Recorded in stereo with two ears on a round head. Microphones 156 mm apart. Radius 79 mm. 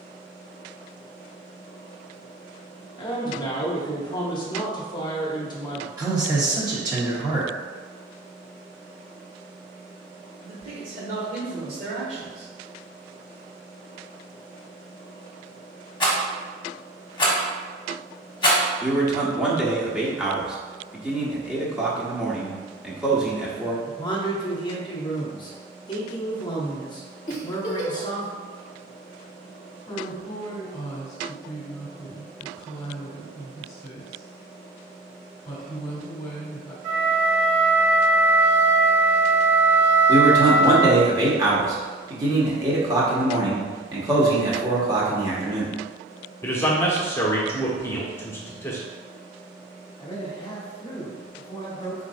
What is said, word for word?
And now, if you'll promise not to fire into my... Alice has such a tender heart. The pickets had not influenced their actions. We were to hunt one day of eight hours, beginning at eight o'clock in the morning and closing at four. Wandered through the empty rooms, aching with loneliness, murmuring soft. Her imploring eyes could read nothing but calamity in his face, but he went away without. We were to hunt one day of eight hours, beginning at eight o'clock in the morning and closing at four o'clock in the afternoon. It is unnecessary to appeal to statistics. I read it half through before I broke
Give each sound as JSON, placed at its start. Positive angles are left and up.
{"t": 3.0, "sound": "a man speaking", "side_deg": 25, "distance_m": 0.9}
{"t": 6.0, "sound": "a man speaking", "side_deg": -20, "distance_m": 1.1}
{"t": 10.4, "sound": "a man speaking", "side_deg": -40, "distance_m": 1.5}
{"t": 16.0, "sound": "a rattle", "side_deg": 30, "distance_m": 1.1}
{"t": 18.8, "sound": "a man speaking", "side_deg": -5, "distance_m": 1.0}
{"t": 23.9, "sound": "a man speaking", "side_deg": 25, "distance_m": 0.8}
{"t": 27.3, "sound": "a giggle", "side_deg": 45, "distance_m": 0.8}
{"t": 29.9, "sound": "a woman speaking", "side_deg": 25, "distance_m": 1.5}
{"t": 36.8, "sound": "a flute", "side_deg": -35, "distance_m": 1.4}
{"t": 40.1, "sound": "a man speaking", "side_deg": -20, "distance_m": 1.1}
{"t": 46.4, "sound": "a man speaking", "side_deg": 15, "distance_m": 1.0}
{"t": 50.0, "sound": "a man speaking", "side_deg": 30, "distance_m": 1.2}